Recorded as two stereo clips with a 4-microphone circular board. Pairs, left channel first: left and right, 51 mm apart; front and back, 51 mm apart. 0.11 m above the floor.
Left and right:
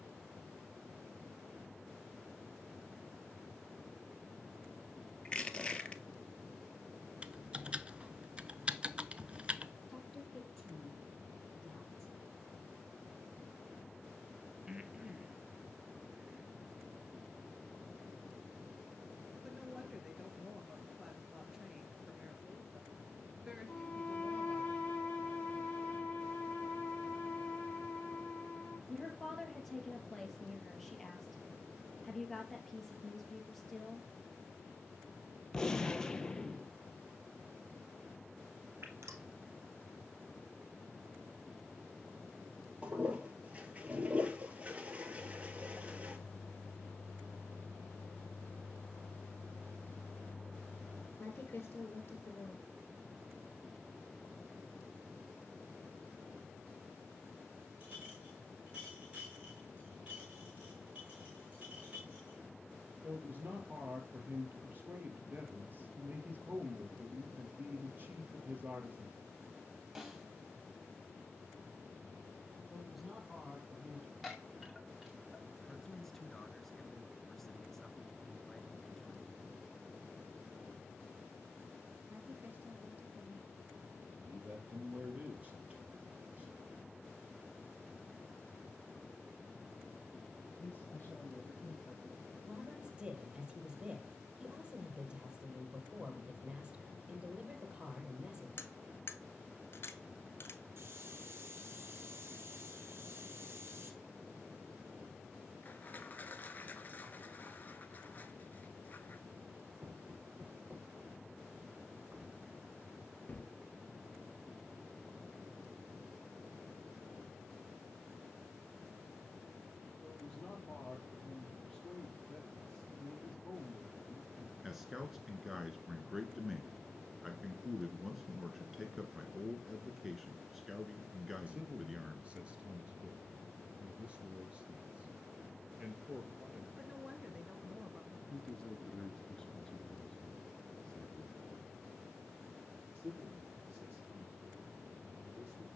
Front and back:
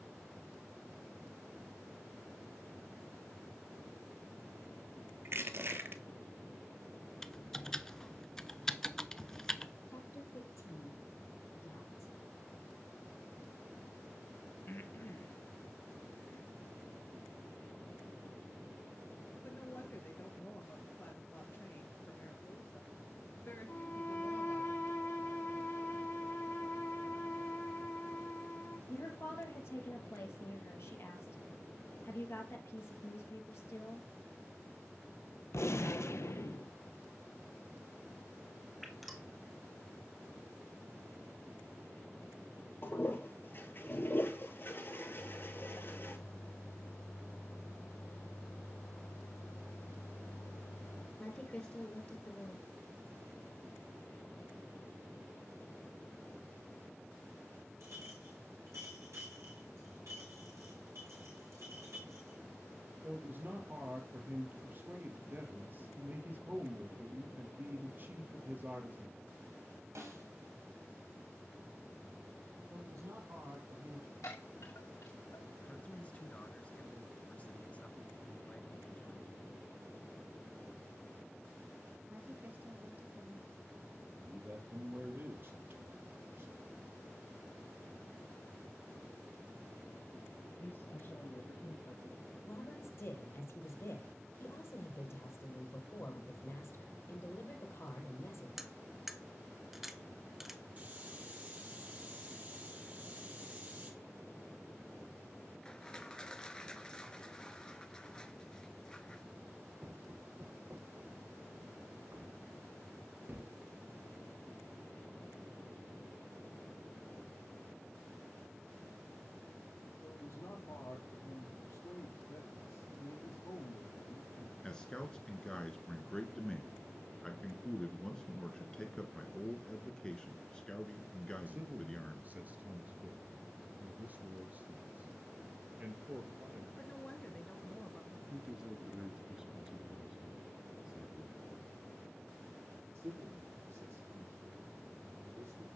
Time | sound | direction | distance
5.2 | crushing | 155° left | 0.9 m
7.2 | typing on a keyboard | 65° right | 0.6 m
9.9 | a woman speaking | 10° left | 3.5 m
14.7 | breathing | 20° right | 1.1 m
19.4 | a woman speaking | 15° right | 2 m
23.7 | a violin | 40° left | 1.7 m
28.9 | a woman speaking | 5° left | 2.5 m
35.5 | a gunshot | 15° left | 0.7 m
38.8 | dripping | 90° right | 1.8 m
42.8 | a toilet flushing | 35° right | 1.4 m
45.2 | a microwave | 30° left | 3.5 m
51.2 | a woman speaking | 50° left | 1.8 m
57.8 | a clink | 155° right | 5 m
63.0 | a man speaking | 135° right | 2.5 m
70.0 | a snare drum | 165° right | 3.5 m
72.7 | a man speaking | 175° right | 3 m
74.2 | a chime | straight ahead | 4.5 m
75.6 | a man speaking | 10° left | 1.2 m
82.1 | a woman speaking | 135° right | 2.5 m
84.1 | a man speaking | 140° right | 3 m
90.6 | a man speaking | 35° left | 3.5 m
92.5 | a woman speaking | 25° right | 3.5 m
98.6 | cutlery clinking | 100° left | 1.3 m
100.8 | a hiss | 120° right | 2.5 m
105.6 | crushing | 65° left | 0.9 m
109.8 | footsteps | 125° right | 0.7 m
113.3 | a gunshot | 145° left | 0.7 m
120.0 | a man speaking | 15° left | 3 m
124.6 | a man speaking | 25° right | 1.2 m
131.5 | a man speaking | 140° right | 1.7 m
136.8 | a woman speaking | 45° right | 1.2 m
138.3 | a man speaking | 135° left | 1.1 m
142.9 | a man speaking | 145° right | 4.5 m